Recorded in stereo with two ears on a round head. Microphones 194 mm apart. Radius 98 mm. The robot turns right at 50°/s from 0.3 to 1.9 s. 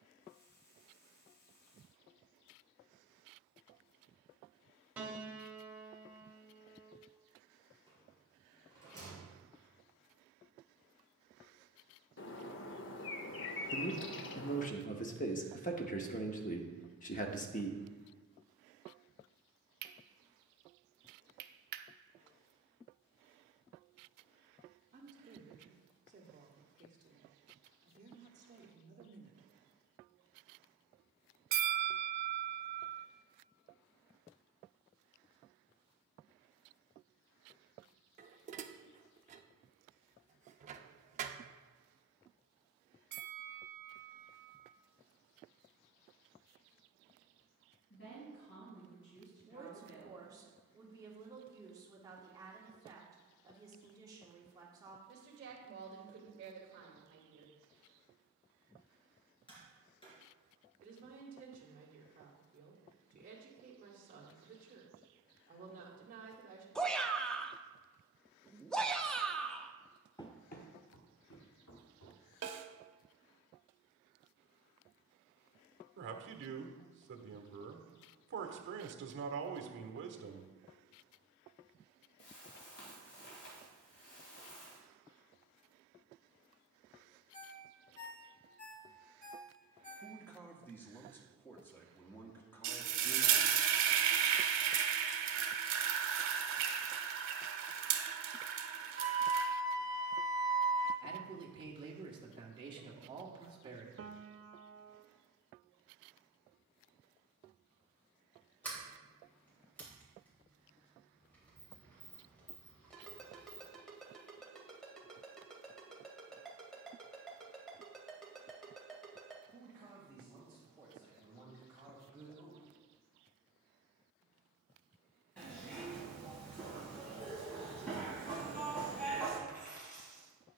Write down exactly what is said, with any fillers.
The emotion of his face affected her strangely. She had to speak. I'm tired, said Bob hastily. I dare not stay another minute. Then calmly reduced words, of course, would be of little use without the added effect of his condition reflects off. Mister Jack Walden couldn't bear the climate, my dear. It is my intention, my dear Copperfield, to educate my son for the church. I will not deny that I should... Hoo-yah! Hoo-yah! Perhaps you do, said the Emperor, for experience does not always mean wisdom. Who would carve these lumps of quartzite when one could carve this? Adequately paid labor is the foundation of all prosperity.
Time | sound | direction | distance
5.0 | a piano | 5° right (ahead or behind) | 0.9 m
7.9 | a rattle | 15° left (ahead or behind) | 3.5 m
12.2 | a bird | 60° left (ahead or behind) | 0.5 m
13.7 | a man speaking | 40° left (ahead or behind) | 0.9 m
19.8 | cutlery clinking | 45° right (ahead or behind) | 0.6 m
24.9 | a woman speaking | 35° right (ahead or behind) | 1.6 m
31.5 | a bell | 45° right (ahead or behind) | 0.6 m
38.2 | dishes clattering | 35° right (ahead or behind) | 0.6 m
43.1 | a bell | 55° right (ahead or behind) | 0.7 m
47.9 | a woman speaking | 60° left (ahead or behind) | 4 m
49.5 | a woman speaking | 20° right (ahead or behind) | 1.5 m
55.1 | a woman speaking | 50° right (ahead or behind) | 2 m
59.5 | tapping | 25° left (ahead or behind) | 3.5 m
60.8 | a woman speaking | 40° right (ahead or behind) | 2 m
66.8 | a shout | 5° left (ahead or behind) | 0.6 m
70.2 | running footsteps | 20° left (ahead or behind) | 0.7 m
72.4 | a snare drum | 60° right (ahead or behind) | 1.0 m
76.0 | a man speaking | 60° right (ahead or behind) | 1.3 m
82.2 | a whoosh | 75° left (ahead or behind) | 2.5 m
87.3 | a ringtone | 35° left (ahead or behind) | 1.3 m
90.0 | a man speaking | 10° left (ahead or behind) | 1.2 m
92.6 | frying | 65° right (ahead or behind) | 1.6 m
99.0 | a flute | 45° left (ahead or behind) | 2.5 m
101.0 | a man speaking | 25° right (ahead or behind) | 1.4 m
104.0 | a piano | 60° right (ahead or behind) | 0.5 m
108.6 | a sliding door | 10° left (ahead or behind) | 3 m
112.9 | a ringtone | centre (ahead or behind) | 1.8 m
119.5 | a man speaking | 15° right (ahead or behind) | 2 m
125.4 | a zipper | 5° left (ahead or behind) | 4 m
129.5 | a dropped coin | 40° left (ahead or behind) | 3 m